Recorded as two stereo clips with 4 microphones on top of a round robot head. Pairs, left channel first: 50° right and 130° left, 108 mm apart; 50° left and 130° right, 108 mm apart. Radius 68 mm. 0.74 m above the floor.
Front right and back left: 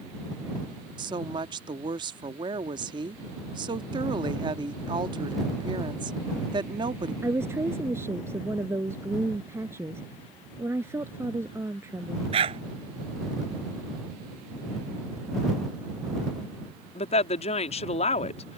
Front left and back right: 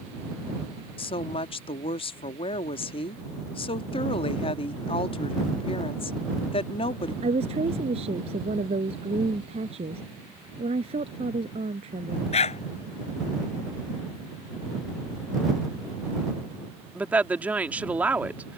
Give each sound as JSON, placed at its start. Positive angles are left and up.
{"t": 1.0, "sound": "a woman speaking", "azimuth_deg": 85}
{"t": 7.2, "sound": "a woman speaking", "azimuth_deg": -165}
{"t": 12.3, "sound": "a dog barking", "azimuth_deg": 85}
{"t": 16.9, "sound": "a woman speaking", "azimuth_deg": -50}